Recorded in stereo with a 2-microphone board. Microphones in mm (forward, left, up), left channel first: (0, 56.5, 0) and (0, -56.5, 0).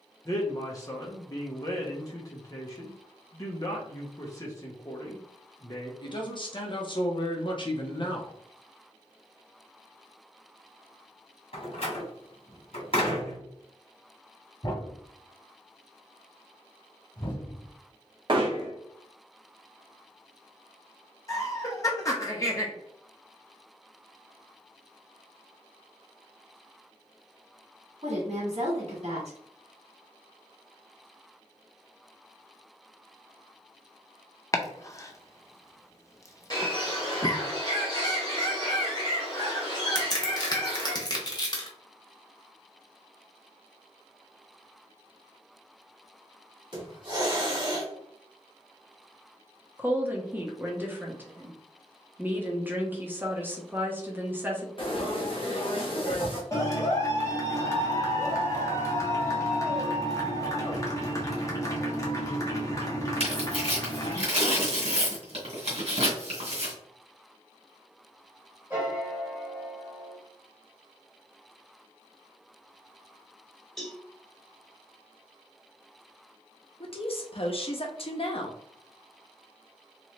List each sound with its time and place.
0.2 s a man speaking: 30° left (ahead or behind), 0.8 m
6.0 s a man speaking: 40° left (ahead or behind), 0.9 m
11.5 s a door slam: 55° left (ahead or behind), 1.6 m
14.6 s a thud: 35° left (ahead or behind), 1.4 m
18.3 s hammering: 45° right (ahead or behind), 0.8 m
21.3 s laughter: 25° left (ahead or behind), 0.9 m
28.0 s a woman speaking: 65° right (ahead or behind), 1.6 m
34.5 s chopping: 25° left (ahead or behind), 0.5 m
36.5 s a bird: 35° left (ahead or behind), 1.5 m
40.0 s a crack: 35° left (ahead or behind), 1.0 m
46.7 s a hiss: 35° right (ahead or behind), 1.8 m
49.8 s a woman speaking: 15° right (ahead or behind), 0.8 m
54.8 s frying: 45° left (ahead or behind), 1.0 m
56.5 s a clap: 30° left (ahead or behind), 1.1 m
63.2 s tearing paper: 60° right (ahead or behind), 1.9 m
68.7 s a piano: 20° right (ahead or behind), 1.8 m
73.8 s a cowbell: 5° left (ahead or behind), 0.9 m
76.8 s a woman speaking: 50° left (ahead or behind), 0.8 m